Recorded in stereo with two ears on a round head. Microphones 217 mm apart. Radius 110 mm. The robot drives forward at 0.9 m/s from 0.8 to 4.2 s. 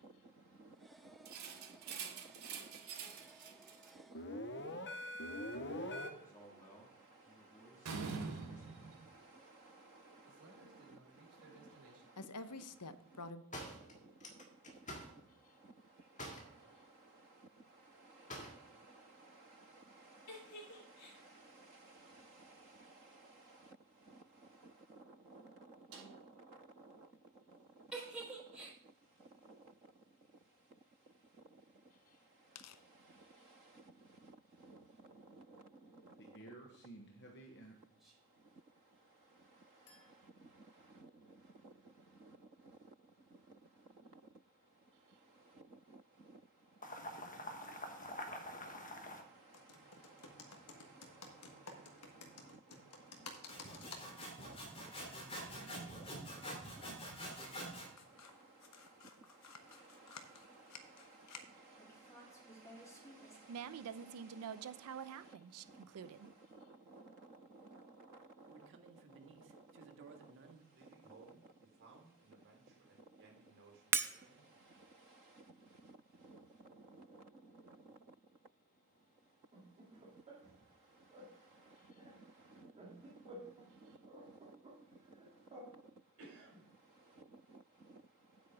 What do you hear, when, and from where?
1.2 s a rattle: 80° right, 2.5 m; by 3.9 s 50° right (ahead or behind), 3 m
4.2 s an alarm: 50° left (ahead or behind), 1.0 m
6.2 s a man speaking: 15° left (ahead or behind), 2 m
7.8 s a door slam: 75° right (ahead or behind), 3 m
10.3 s a man speaking: 70° right (ahead or behind), 4.5 m
12.2 s a woman speaking: 80° left, 0.7 m
13.5 s a door slam: 30° left (ahead or behind), 1.6 m
20.3 s a giggle: 85° left, 2.5 m
25.9 s a snare drum: 65° right (ahead or behind), 5.5 m
27.9 s a giggle: 5° right (ahead or behind), 4 m
32.5 s tearing paper: 75° left (ahead or behind), 0.6 m
36.2 s a man speaking: 50° left (ahead or behind), 1.1 m
38.0 s whispering: centre (ahead or behind), 4 m
39.9 s a clink: 75° left (ahead or behind), 3 m
46.8 s boiling: 35° left (ahead or behind), 1.2 m
49.5 s typing on a keyboard: 75° left (ahead or behind), 1.5 m
53.5 s sawing: 25° left (ahead or behind), 3 m
58.0 s scissors: 85° left, 1.0 m
61.8 s a woman speaking: 15° left (ahead or behind), 3.5 m
63.5 s a woman speaking: 75° right (ahead or behind), 0.7 m
68.5 s a man speaking: 60° right (ahead or behind), 1.6 m
70.7 s a man speaking: 60° right (ahead or behind), 4 m
73.9 s breaking glass: 10° right (ahead or behind), 0.5 m
79.5 s laughter: 30° right (ahead or behind), 2 m
86.2 s a cough: 65° right (ahead or behind), 5 m